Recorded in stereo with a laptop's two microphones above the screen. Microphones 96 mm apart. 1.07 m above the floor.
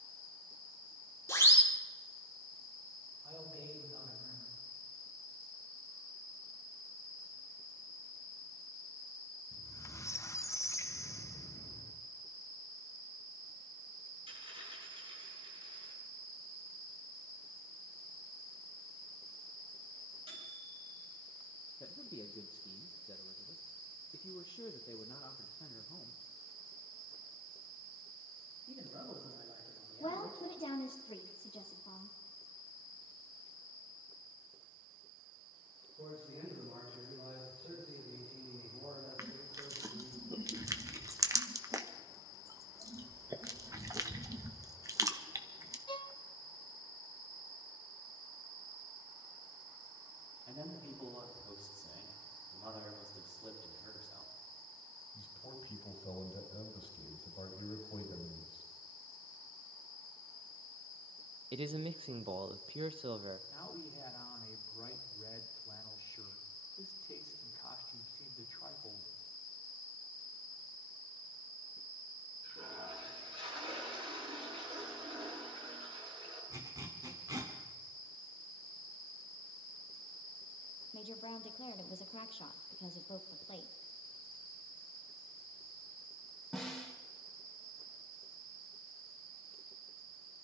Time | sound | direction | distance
1.3 | a siren | 30° left (ahead or behind) | 2 m
3.2 | a man speaking | 45° right (ahead or behind) | 6.5 m
9.5 | a squeak | 30° left (ahead or behind) | 0.7 m
14.3 | a dropped coin | 75° right (ahead or behind) | 8 m
20.3 | a microwave | 75° right (ahead or behind) | 4.5 m
21.8 | a man speaking | 45° left (ahead or behind) | 1.2 m
28.7 | a man speaking | 75° right (ahead or behind) | 3 m
30.0 | a woman speaking | 90° left | 1.7 m
36.0 | a man speaking | 80° right | 5.5 m
39.2 | crushing | 35° right (ahead or behind) | 1.2 m
45.9 | a violin | 60° left (ahead or behind) | 0.6 m
50.5 | a man speaking | 55° right (ahead or behind) | 8.5 m
55.1 | a man speaking | 75° left (ahead or behind) | 4 m
61.5 | a man speaking | 70° right (ahead or behind) | 0.5 m
63.5 | a man speaking | 40° left (ahead or behind) | 2 m
72.4 | a toilet flushing | 70° right (ahead or behind) | 10 m
76.5 | a zipper | 40° right (ahead or behind) | 3 m
80.9 | a woman speaking | 80° left | 1.2 m
86.5 | a snare drum | centre (ahead or behind) | 3.5 m